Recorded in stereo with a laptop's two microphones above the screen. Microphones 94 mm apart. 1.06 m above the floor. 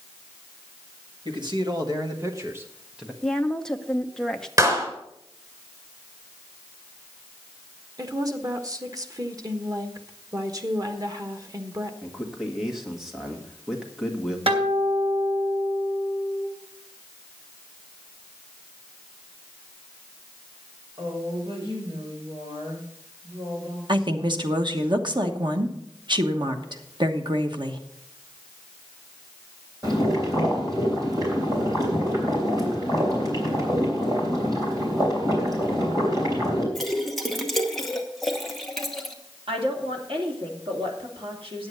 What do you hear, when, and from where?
1.2 s a man speaking: 55° right (ahead or behind), 1.5 m; by 3.1 s 5° right (ahead or behind), 0.9 m
3.2 s a woman speaking: 10° left (ahead or behind), 0.7 m
4.6 s a clap: 40° right (ahead or behind), 4 m
8.0 s a woman speaking: 40° right (ahead or behind), 1.3 m
12.0 s a man speaking: 5° right (ahead or behind), 1.5 m
14.5 s a guitar: 85° right, 3 m
21.0 s a woman speaking: 50° right (ahead or behind), 5 m
23.9 s a woman speaking: 55° right (ahead or behind), 1.2 m
29.8 s boiling: 40° right (ahead or behind), 3.5 m
36.8 s a splash: 5° left (ahead or behind), 1.0 m
39.5 s a woman speaking: 75° right (ahead or behind), 2.5 m